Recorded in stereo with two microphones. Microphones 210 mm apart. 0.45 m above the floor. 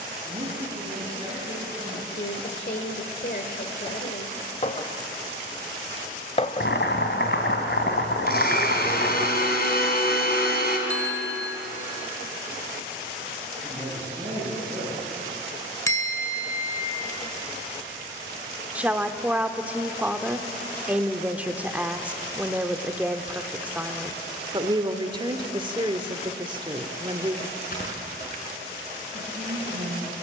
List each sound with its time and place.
0.2 s a man speaking: 20° right (ahead or behind), 7 m
2.1 s a woman speaking: 50° left (ahead or behind), 1.6 m
4.6 s a clink: 35° left (ahead or behind), 1.1 m
6.6 s boiling: 65° left (ahead or behind), 2 m
8.3 s a blender: 50° left (ahead or behind), 3 m
10.9 s a bell: 70° left (ahead or behind), 2.5 m
13.6 s a man speaking: 10° right (ahead or behind), 8 m
15.9 s a bell: 15° left (ahead or behind), 2.0 m
18.8 s a woman speaking: 10° right (ahead or behind), 1.0 m
24.5 s a woman speaking: 25° right (ahead or behind), 1.3 m
27.7 s snoring: 45° left (ahead or behind), 5.5 m
29.1 s a woman speaking: 40° right (ahead or behind), 9 m